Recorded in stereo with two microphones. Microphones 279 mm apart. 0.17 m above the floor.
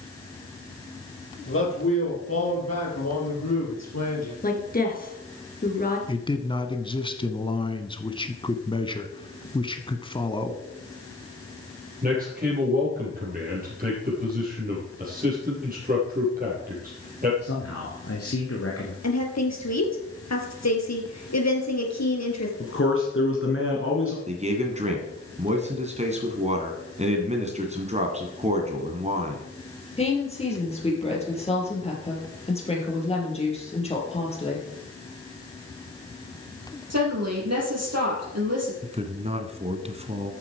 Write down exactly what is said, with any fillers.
Left wheel falling back along the groove, it's flanging. Like death, who rot. It did not exist in lines which he could measure, which he could follow. Next came a welcome command to take the position of assistant instructor of tactics. At Somehow, I seem to reckon. And have things to eat? Asked Stacy, evincing a keen interest. Of course, there was the man always. They gave him drink, moistened his face with water, and administered some drops of cordial and wine. He even seasoned the sweetbreads with salt and pepper, and sprinkled with lemon juice and chopped parsley. Suddenly, Nessus stopped and listened. He could not afford to fall.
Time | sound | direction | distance
1.5 | a man speaking | 50° left (ahead or behind) | 5 m
4.4 | a woman speaking | 30° left (ahead or behind) | 3 m
6.1 | a man speaking | 15° left (ahead or behind) | 1.3 m
12.0 | a man speaking | 30° right (ahead or behind) | 5 m
17.4 | a man speaking | 55° left (ahead or behind) | 2 m
19.0 | a woman speaking | 70° left (ahead or behind) | 3 m
22.6 | a man speaking | 50° left (ahead or behind) | 2 m
24.3 | a man speaking | 25° right (ahead or behind) | 2.0 m
30.0 | a woman speaking | 20° left (ahead or behind) | 4.5 m
36.9 | a woman speaking | 65° right (ahead or behind) | 5 m
38.8 | a man speaking | 20° right (ahead or behind) | 1.4 m